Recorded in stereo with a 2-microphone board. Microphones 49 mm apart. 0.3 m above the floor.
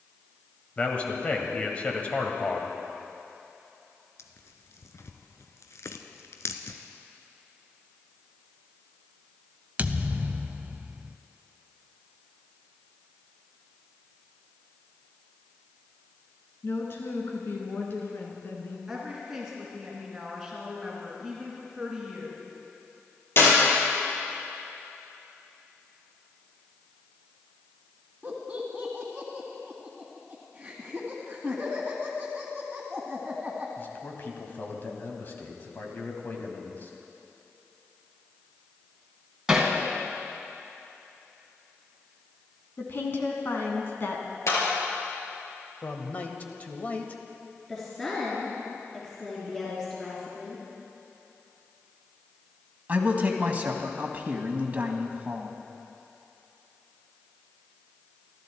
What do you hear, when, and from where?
0.8 s a man speaking: 25° left (ahead or behind), 1.7 m
4.2 s tearing paper: 70° left (ahead or behind), 1.0 m
9.8 s a thud: 35° right (ahead or behind), 0.5 m
16.6 s a woman speaking: 50° left (ahead or behind), 3 m
18.9 s a woman speaking: 10° right (ahead or behind), 4 m
23.4 s a clap: 50° left (ahead or behind), 6 m
28.2 s laughter: 15° right (ahead or behind), 1.9 m
33.8 s a man speaking: 40° left (ahead or behind), 2 m
39.5 s hammering: 15° right (ahead or behind), 2 m
42.8 s a woman speaking: 45° left (ahead or behind), 2.5 m
44.5 s a clap: 75° left (ahead or behind), 5 m
45.8 s a man speaking: 30° left (ahead or behind), 1.4 m
47.7 s a woman speaking: 10° left (ahead or behind), 4 m
52.9 s a man speaking: 30° right (ahead or behind), 1.9 m